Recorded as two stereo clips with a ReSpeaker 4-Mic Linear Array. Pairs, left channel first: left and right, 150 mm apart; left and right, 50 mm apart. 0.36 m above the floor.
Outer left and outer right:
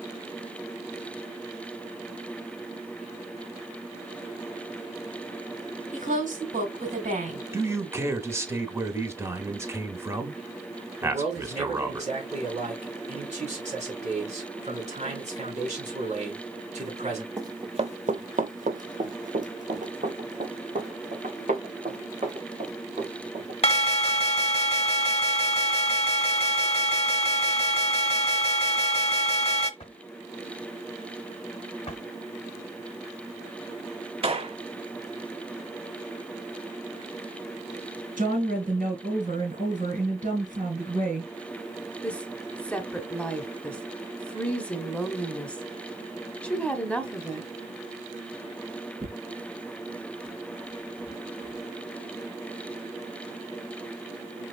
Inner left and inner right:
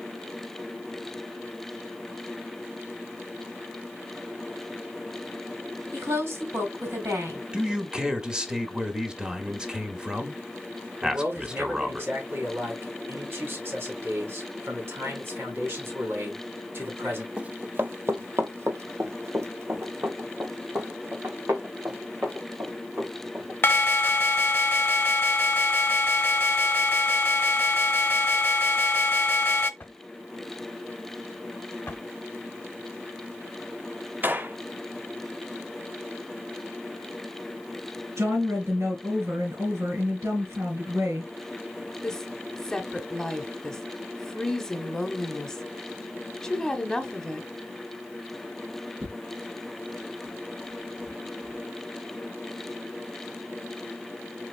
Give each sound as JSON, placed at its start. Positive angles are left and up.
{"t": 5.9, "sound": "a woman speaking", "side_deg": -60, "distance_m": 3.5}
{"t": 7.5, "sound": "a man speaking", "side_deg": -20, "distance_m": 1.1}
{"t": 11.0, "sound": "a man speaking", "side_deg": -55, "distance_m": 3.5}
{"t": 17.4, "sound": "running footsteps", "side_deg": -25, "distance_m": 0.7}
{"t": 23.6, "sound": "an alarm", "side_deg": 45, "distance_m": 0.8}
{"t": 29.8, "sound": "a drawer", "side_deg": 45, "distance_m": 0.9}
{"t": 34.2, "sound": "a gunshot", "side_deg": -45, "distance_m": 0.8}
{"t": 38.2, "sound": "a woman speaking", "side_deg": -70, "distance_m": 3.5}
{"t": 42.0, "sound": "a woman speaking", "side_deg": 10, "distance_m": 1.0}
{"t": 49.0, "sound": "tearing paper", "side_deg": -30, "distance_m": 2.5}